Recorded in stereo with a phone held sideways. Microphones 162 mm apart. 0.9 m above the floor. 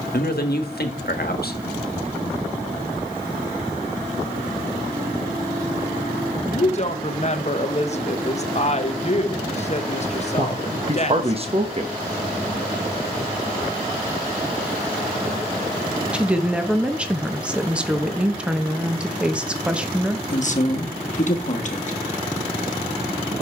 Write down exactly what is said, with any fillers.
Sooner than you think, perhaps. You don't remember Elizabeth as I do, said Mister Salvin. He's yes. hardly spoken. She didn't ever mention her, said Mister Whitney, turning around to face his questioner. And so he departed.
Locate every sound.
0.1 s a man speaking: 75° left (ahead or behind), 1.3 m
6.5 s a woman speaking: 45° left (ahead or behind), 0.8 m
10.4 s a man speaking: 40° right (ahead or behind), 0.9 m
16.1 s a woman speaking: 5° right (ahead or behind), 0.9 m
20.3 s a woman speaking: 50° left (ahead or behind), 1.3 m